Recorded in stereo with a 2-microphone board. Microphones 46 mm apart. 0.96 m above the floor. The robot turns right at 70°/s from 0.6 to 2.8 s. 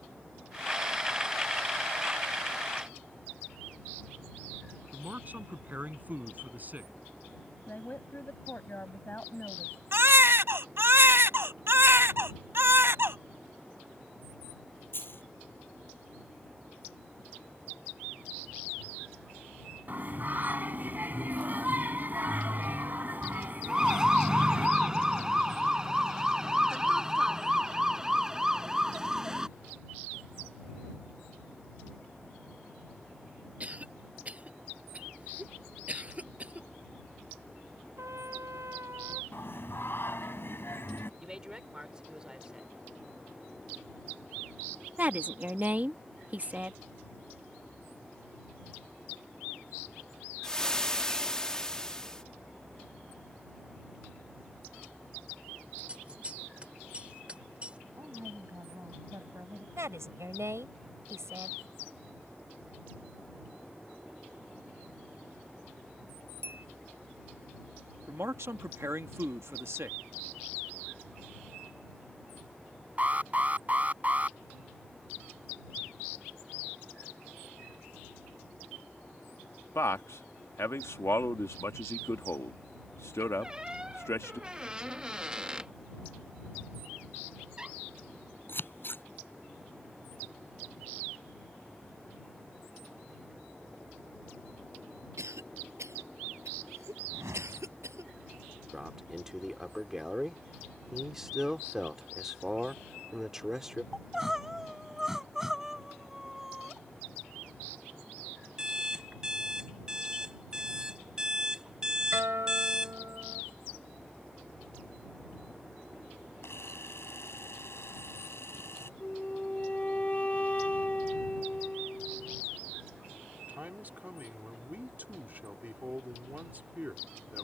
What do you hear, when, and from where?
4.9 s a man speaking: 40° right (ahead or behind)
7.7 s a woman speaking: 40° left (ahead or behind)
9.9 s a baby crying: 55° right (ahead or behind)
14.9 s a dropped coin: 50° left (ahead or behind)
19.9 s singing: 40° right (ahead or behind)
23.7 s a siren: 15° right (ahead or behind)
33.6 s a cough: 30° right (ahead or behind)
38.0 s a trumpet: 80° right
39.3 s singing: 55° left (ahead or behind)
41.2 s a man speaking: 20° right (ahead or behind)
45.0 s a woman speaking: 35° right (ahead or behind)
50.4 s frying: 15° left (ahead or behind)
55.8 s scissors: 25° right (ahead or behind)
58.0 s a woman speaking: 70° right (ahead or behind)
59.8 s a woman speaking: 85° right
66.4 s a bell: 55° right (ahead or behind)
68.1 s a man speaking: 65° right (ahead or behind)
73.0 s an alarm: 35° right (ahead or behind)
79.8 s a man speaking: 75° left (ahead or behind)
83.4 s a squeak: 20° right (ahead or behind)
88.5 s scissors: 50° left (ahead or behind)
95.2 s a cough: 90° right
97.1 s a whoosh: 85° right
98.7 s a man speaking: 10° right (ahead or behind)
103.9 s crying: 10° right (ahead or behind)
108.6 s an alarm clock: 15° right (ahead or behind)
112.1 s a guitar: 70° right (ahead or behind)
116.4 s a camera shutter: 60° left (ahead or behind)
119.0 s a flute: 30° left (ahead or behind)
123.4 s a man speaking: 40° right (ahead or behind)